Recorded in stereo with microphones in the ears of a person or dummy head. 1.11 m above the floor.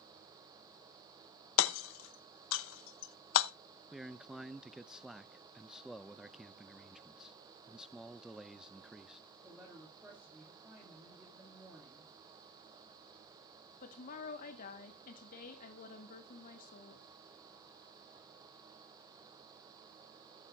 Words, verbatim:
We are inclined to get slack and slow with our camping arrangements, and small delays increase. The letter requests me to find them and give them warning. But tomorrow I die, and today I will unburden my soul.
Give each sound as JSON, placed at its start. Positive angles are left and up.
{"t": 1.6, "sound": "hammering", "side_deg": 75, "distance_m": 0.7}
{"t": 3.9, "sound": "a man speaking", "side_deg": -5, "distance_m": 0.5}
{"t": 9.4, "sound": "a woman speaking", "side_deg": -10, "distance_m": 2.5}
{"t": 13.8, "sound": "a woman speaking", "side_deg": 45, "distance_m": 1.7}